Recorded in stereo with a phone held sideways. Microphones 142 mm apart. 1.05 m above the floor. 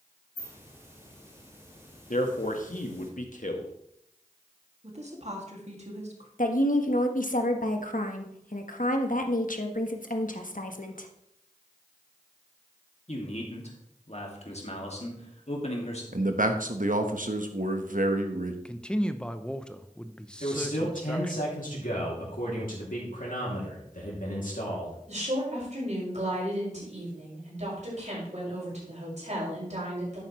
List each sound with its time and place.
0.3 s a hiss: 20° right (ahead or behind), 3.5 m
2.1 s a man speaking: 70° left (ahead or behind), 1.5 m
4.8 s a woman speaking: 50° right (ahead or behind), 2 m
6.4 s a woman speaking: 75° left (ahead or behind), 1.3 m
13.1 s a man speaking: 55° left (ahead or behind), 2 m
16.1 s a man speaking: 75° right (ahead or behind), 1.2 m
18.6 s a man speaking: 5° left (ahead or behind), 0.7 m
20.4 s a man speaking: 75° left (ahead or behind), 2.5 m
25.1 s a woman speaking: 60° right (ahead or behind), 6 m